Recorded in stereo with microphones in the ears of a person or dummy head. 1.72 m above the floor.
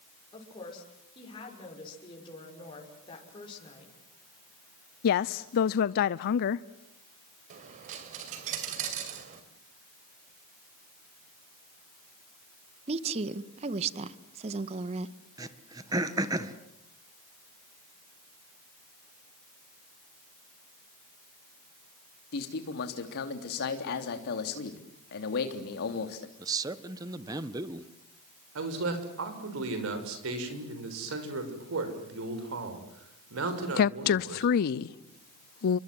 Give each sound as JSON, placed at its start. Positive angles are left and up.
{"t": 0.3, "sound": "a woman speaking", "side_deg": 30, "distance_m": 5.5}
{"t": 5.0, "sound": "a woman speaking", "side_deg": 55, "distance_m": 0.6}
{"t": 7.5, "sound": "a dropped coin", "side_deg": -45, "distance_m": 2.5}
{"t": 12.9, "sound": "a woman speaking", "side_deg": -35, "distance_m": 1.6}
{"t": 15.4, "sound": "throat clearing", "side_deg": -20, "distance_m": 1.7}
{"t": 22.3, "sound": "a man speaking", "side_deg": 65, "distance_m": 3.0}
{"t": 26.4, "sound": "a man speaking", "side_deg": -20, "distance_m": 1.4}
{"t": 28.6, "sound": "a man speaking", "side_deg": -85, "distance_m": 6.0}
{"t": 33.8, "sound": "a woman speaking", "side_deg": 60, "distance_m": 0.6}